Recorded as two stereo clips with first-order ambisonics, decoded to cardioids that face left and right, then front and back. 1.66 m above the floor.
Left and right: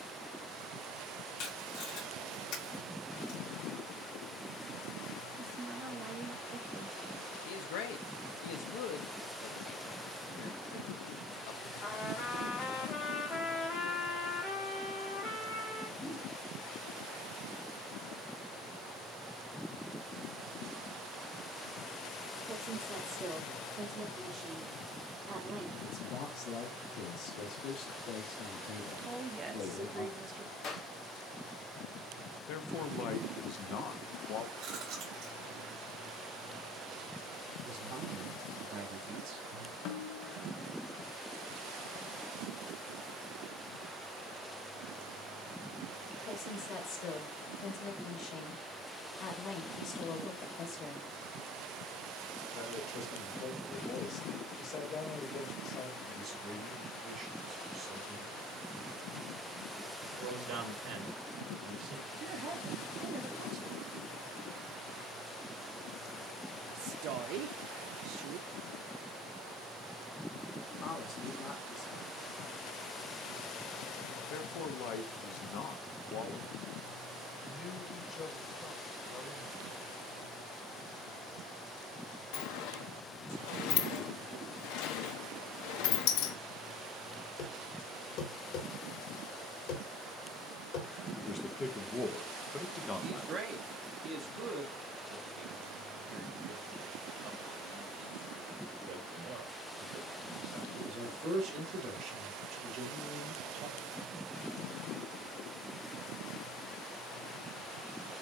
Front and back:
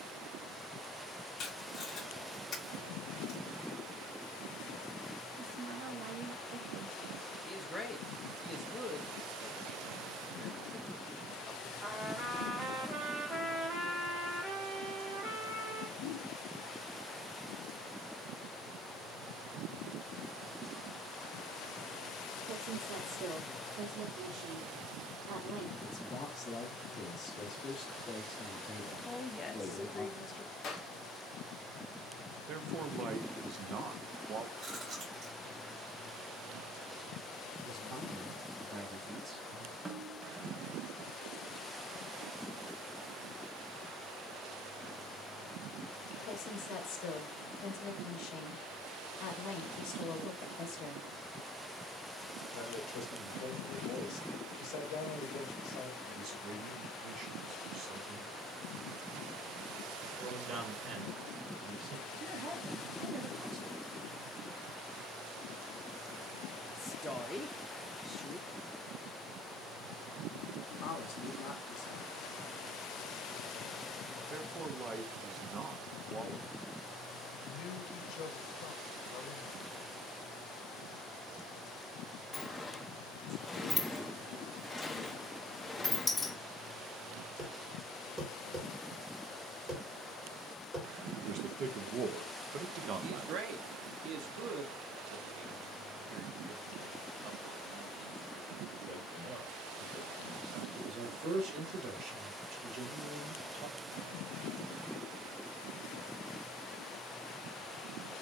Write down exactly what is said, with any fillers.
He is great. He is good. Since that still, let's look at the machine. At length. It's box-like case was first placed on the table. Oh, yes. Agreed, Mister Therefore, light is not quality. This compliment, I repeat. Placing sat still, let's look at the machine. At length, he stole a look at Hester. Now that Tristan played the voice, he sat down on the bench beside him. His radiant patience for something. Rolling down the pen. Story? Shoot. Honestly, not this. Therefore, life is not quality. Knew each other. Thick of war, but it did not matter. He is great. He is good. It was our first introduction to the genuine topic.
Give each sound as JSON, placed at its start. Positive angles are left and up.
{"t": 1.4, "sound": "tape being pulled", "azimuth_deg": 60, "distance_m": 2.5}
{"t": 5.4, "sound": "a woman speaking", "azimuth_deg": -160, "distance_m": 0.9}
{"t": 7.5, "sound": "a man speaking", "azimuth_deg": 85, "distance_m": 0.8}
{"t": 11.8, "sound": "a trumpet", "azimuth_deg": 130, "distance_m": 1.5}
{"t": 16.0, "sound": "a whoosh", "azimuth_deg": 5, "distance_m": 0.6}
{"t": 22.4, "sound": "a woman speaking", "azimuth_deg": -170, "distance_m": 1.4}
{"t": 25.8, "sound": "a man speaking", "azimuth_deg": 70, "distance_m": 1.8}
{"t": 29.1, "sound": "a woman speaking", "azimuth_deg": -45, "distance_m": 0.6}
{"t": 30.6, "sound": "a clap", "azimuth_deg": 50, "distance_m": 1.1}
{"t": 32.5, "sound": "a man speaking", "azimuth_deg": 125, "distance_m": 0.6}
{"t": 34.6, "sound": "chewing", "azimuth_deg": -130, "distance_m": 2.5}
{"t": 37.6, "sound": "a man speaking", "azimuth_deg": -110, "distance_m": 1.7}
{"t": 39.9, "sound": "a snare drum", "azimuth_deg": 105, "distance_m": 0.5}
{"t": 46.2, "sound": "a woman speaking", "azimuth_deg": 45, "distance_m": 1.7}
{"t": 52.5, "sound": "a man speaking", "azimuth_deg": 45, "distance_m": 1.8}
{"t": 56.1, "sound": "a man speaking", "azimuth_deg": -160, "distance_m": 2.5}
{"t": 60.0, "sound": "a man speaking", "azimuth_deg": -135, "distance_m": 3.0}
{"t": 62.1, "sound": "a man speaking", "azimuth_deg": -155, "distance_m": 3.0}
{"t": 66.7, "sound": "a man speaking", "azimuth_deg": -95, "distance_m": 0.7}
{"t": 70.7, "sound": "a man speaking", "azimuth_deg": 30, "distance_m": 1.8}
{"t": 74.3, "sound": "a man speaking", "azimuth_deg": 110, "distance_m": 0.7}
{"t": 77.4, "sound": "a man speaking", "azimuth_deg": 20, "distance_m": 1.1}
{"t": 82.3, "sound": "a sliding door", "azimuth_deg": 80, "distance_m": 0.6}
{"t": 87.4, "sound": "a thud", "azimuth_deg": 105, "distance_m": 1.8}
{"t": 91.2, "sound": "a man speaking", "azimuth_deg": 155, "distance_m": 0.6}
{"t": 93.0, "sound": "a man speaking", "azimuth_deg": -150, "distance_m": 0.9}
{"t": 98.8, "sound": "a man speaking", "azimuth_deg": -155, "distance_m": 2.5}
{"t": 100.8, "sound": "a man speaking", "azimuth_deg": -140, "distance_m": 2.0}